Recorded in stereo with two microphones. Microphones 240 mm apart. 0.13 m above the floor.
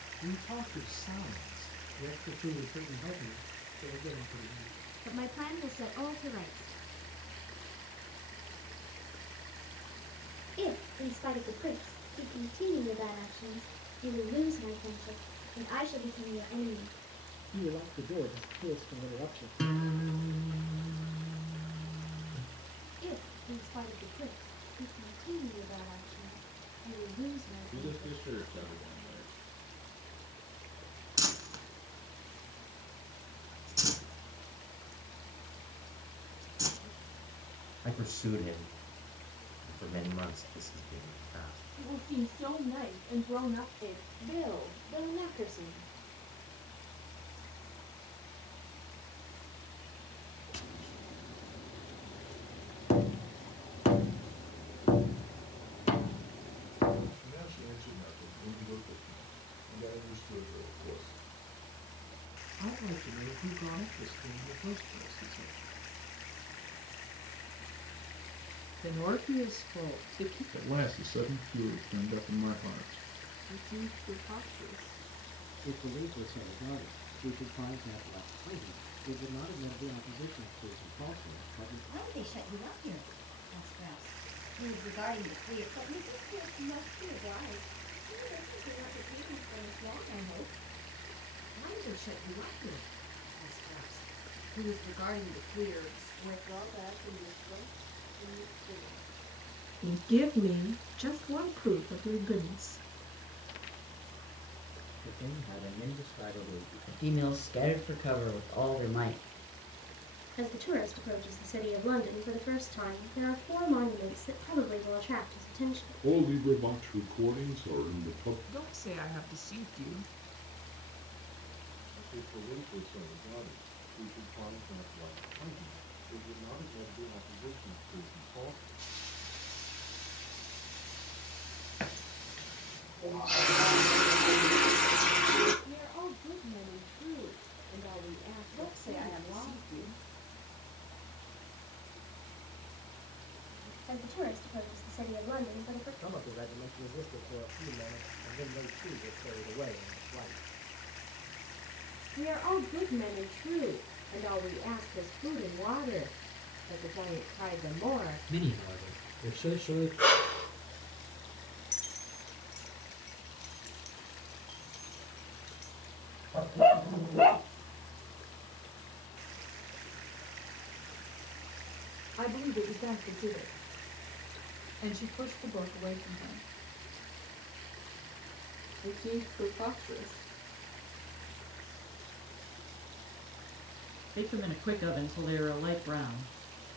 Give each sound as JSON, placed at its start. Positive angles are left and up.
{"t": 0.2, "sound": "a man speaking", "side_deg": 20, "distance_m": 4.5}
{"t": 2.0, "sound": "a man speaking", "side_deg": -15, "distance_m": 1.7}
{"t": 5.0, "sound": "a woman speaking", "side_deg": -5, "distance_m": 1.1}
{"t": 10.6, "sound": "a woman speaking", "side_deg": -10, "distance_m": 3.0}
{"t": 17.5, "sound": "a man speaking", "side_deg": -5, "distance_m": 1.7}
{"t": 19.6, "sound": "a guitar", "side_deg": 0, "distance_m": 1.0}
{"t": 23.0, "sound": "a woman speaking", "side_deg": -5, "distance_m": 5.0}
{"t": 27.7, "sound": "a man speaking", "side_deg": -20, "distance_m": 1.5}
{"t": 31.2, "sound": "crumpling", "side_deg": -15, "distance_m": 0.9}
{"t": 37.8, "sound": "a man speaking", "side_deg": 15, "distance_m": 2.0}
{"t": 41.8, "sound": "a woman speaking", "side_deg": 15, "distance_m": 5.0}
{"t": 43.8, "sound": "a woman speaking", "side_deg": -10, "distance_m": 2.5}
{"t": 50.5, "sound": "tapping", "side_deg": 30, "distance_m": 1.3}
{"t": 57.2, "sound": "a man speaking", "side_deg": 15, "distance_m": 3.5}
{"t": 62.6, "sound": "a woman speaking", "side_deg": -25, "distance_m": 1.7}
{"t": 68.8, "sound": "a woman speaking", "side_deg": 20, "distance_m": 1.2}
{"t": 70.5, "sound": "a man speaking", "side_deg": -35, "distance_m": 1.4}
{"t": 73.5, "sound": "a woman speaking", "side_deg": -20, "distance_m": 1.3}
{"t": 75.6, "sound": "a man speaking", "side_deg": 20, "distance_m": 1.5}
{"t": 81.9, "sound": "a woman speaking", "side_deg": 5, "distance_m": 2.5}
{"t": 85.8, "sound": "a woman speaking", "side_deg": -30, "distance_m": 2.0}
{"t": 91.6, "sound": "a woman speaking", "side_deg": 45, "distance_m": 1.4}
{"t": 96.5, "sound": "a woman speaking", "side_deg": -5, "distance_m": 4.5}
{"t": 99.8, "sound": "a woman speaking", "side_deg": 0, "distance_m": 2.0}
{"t": 105.0, "sound": "a man speaking", "side_deg": 20, "distance_m": 3.5}
{"t": 106.9, "sound": "a man speaking", "side_deg": 25, "distance_m": 1.6}
{"t": 110.4, "sound": "a woman speaking", "side_deg": 35, "distance_m": 1.6}
{"t": 116.0, "sound": "a man speaking", "side_deg": -50, "distance_m": 1.5}
{"t": 118.5, "sound": "a woman speaking", "side_deg": 0, "distance_m": 1.1}
{"t": 122.1, "sound": "a man speaking", "side_deg": 10, "distance_m": 5.5}
{"t": 128.8, "sound": "frying", "side_deg": 5, "distance_m": 5.0}
{"t": 131.8, "sound": "a running tap", "side_deg": 5, "distance_m": 1.6}
{"t": 135.7, "sound": "a woman speaking", "side_deg": 0, "distance_m": 3.5}
{"t": 138.5, "sound": "a woman speaking", "side_deg": 20, "distance_m": 4.5}
{"t": 143.9, "sound": "a woman speaking", "side_deg": 15, "distance_m": 5.5}
{"t": 146.0, "sound": "a man speaking", "side_deg": 0, "distance_m": 5.5}
{"t": 152.2, "sound": "a woman speaking", "side_deg": 20, "distance_m": 5.0}
{"t": 158.3, "sound": "a man speaking", "side_deg": 20, "distance_m": 2.5}
{"t": 160.0, "sound": "breathing", "side_deg": 5, "distance_m": 1.7}
{"t": 161.7, "sound": "keys jangling", "side_deg": 45, "distance_m": 1.2}
{"t": 166.3, "sound": "a dog barking", "side_deg": 0, "distance_m": 5.0}
{"t": 172.2, "sound": "a woman speaking", "side_deg": 15, "distance_m": 4.0}
{"t": 178.8, "sound": "a woman speaking", "side_deg": 20, "distance_m": 3.5}
{"t": 184.2, "sound": "a man speaking", "side_deg": -15, "distance_m": 2.0}